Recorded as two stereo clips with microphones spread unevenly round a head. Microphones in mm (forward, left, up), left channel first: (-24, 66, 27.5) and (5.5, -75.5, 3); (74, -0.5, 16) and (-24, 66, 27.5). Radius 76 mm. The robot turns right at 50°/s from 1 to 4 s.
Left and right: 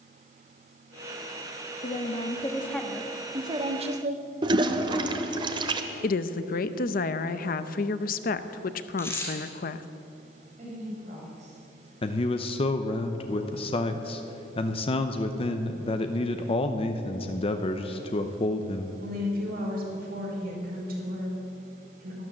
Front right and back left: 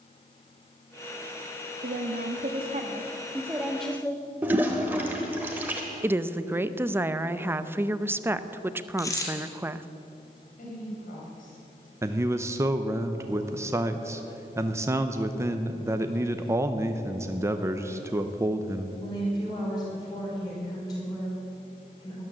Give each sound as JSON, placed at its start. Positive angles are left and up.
{"t": 1.8, "sound": "a woman speaking", "azimuth_deg": 140, "distance_m": 1.5}
{"t": 4.4, "sound": "a toilet flushing", "azimuth_deg": -140, "distance_m": 1.0}
{"t": 6.0, "sound": "a woman speaking", "azimuth_deg": 70, "distance_m": 0.7}
{"t": 9.0, "sound": "a dropped coin", "azimuth_deg": 30, "distance_m": 3.0}
{"t": 10.6, "sound": "a woman speaking", "azimuth_deg": -35, "distance_m": 4.5}
{"t": 12.0, "sound": "a man speaking", "azimuth_deg": 95, "distance_m": 0.7}
{"t": 19.0, "sound": "a woman speaking", "azimuth_deg": -95, "distance_m": 4.0}